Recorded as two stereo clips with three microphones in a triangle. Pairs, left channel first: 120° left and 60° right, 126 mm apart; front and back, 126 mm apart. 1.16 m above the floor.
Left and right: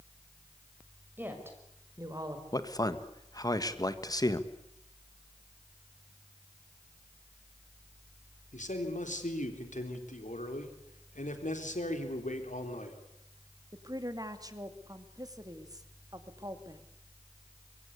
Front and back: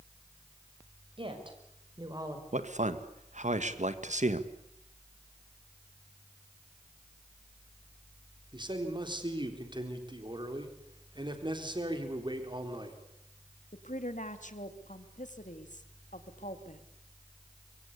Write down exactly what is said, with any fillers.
and knew all of them. What fun. How I should like to see him. He said he must see you, continued the orderly, and if necessary, he would wait all night. The preternatural pompicities of the pulpit.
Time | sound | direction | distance
1.2 | a woman speaking | 135° right | 5.5 m
2.5 | a man speaking | straight behind | 1.7 m
8.5 | a man speaking | 125° left | 4 m
13.7 | a woman speaking | straight ahead | 2 m